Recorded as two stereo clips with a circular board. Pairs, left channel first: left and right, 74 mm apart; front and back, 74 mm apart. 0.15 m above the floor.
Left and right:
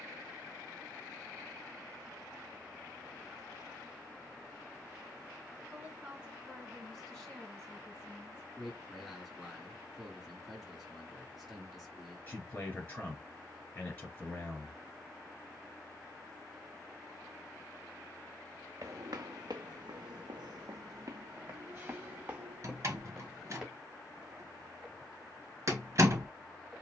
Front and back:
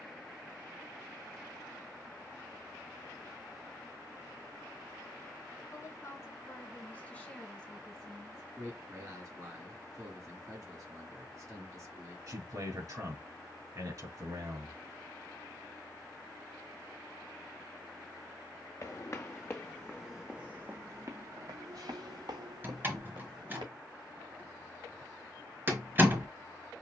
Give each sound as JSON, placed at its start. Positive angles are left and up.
{"t": 5.7, "sound": "a woman speaking", "azimuth_deg": -25, "distance_m": 1.6}
{"t": 8.6, "sound": "a man speaking", "azimuth_deg": 180, "distance_m": 1.7}
{"t": 12.3, "sound": "a man speaking", "azimuth_deg": 150, "distance_m": 2.0}
{"t": 18.8, "sound": "footsteps", "azimuth_deg": -50, "distance_m": 1.3}
{"t": 22.6, "sound": "a door slam", "azimuth_deg": -125, "distance_m": 1.5}